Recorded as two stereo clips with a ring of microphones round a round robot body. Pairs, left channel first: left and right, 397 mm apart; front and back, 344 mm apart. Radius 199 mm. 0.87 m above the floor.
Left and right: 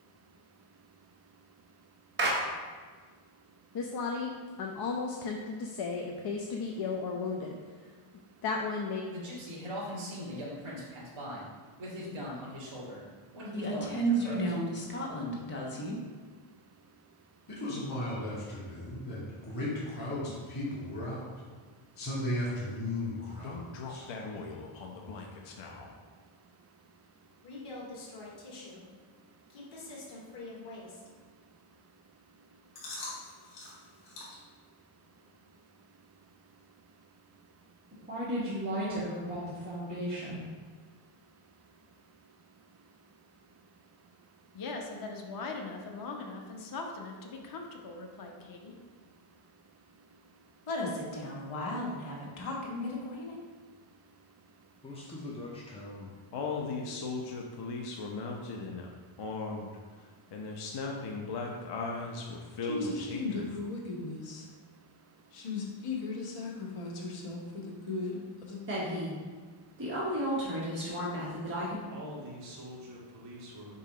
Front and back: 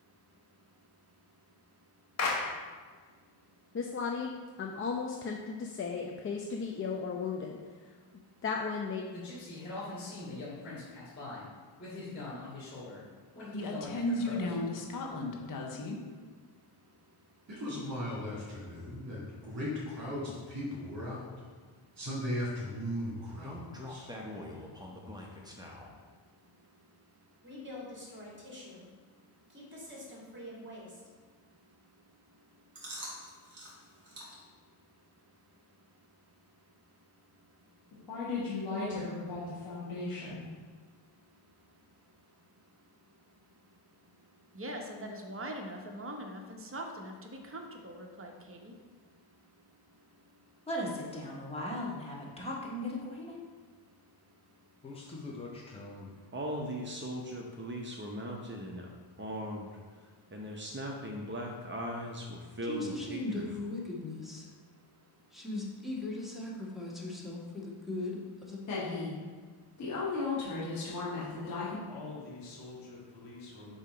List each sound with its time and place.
2.2 s a clap: 30° right, 0.9 m
3.8 s a woman speaking: 55° left, 0.6 m
9.1 s a man speaking: 70° right, 2.5 m
13.5 s a woman speaking: 25° left, 1.2 m
17.5 s a man speaking: 140° left, 2 m
23.4 s a man speaking: 100° left, 0.8 m
27.4 s a woman speaking: 120° left, 2 m
32.8 s chewing: 130° left, 2.5 m
37.9 s a woman speaking: 25° right, 1.5 m
44.5 s a woman speaking: 130° left, 0.9 m
50.7 s a woman speaking: 75° left, 1.6 m
54.8 s a man speaking: 40° left, 0.8 m
56.3 s a man speaking: 120° left, 0.7 m
62.6 s a woman speaking: 90° left, 1.5 m
68.7 s a woman speaking: 35° right, 1.4 m
71.9 s a man speaking: 40° right, 1.5 m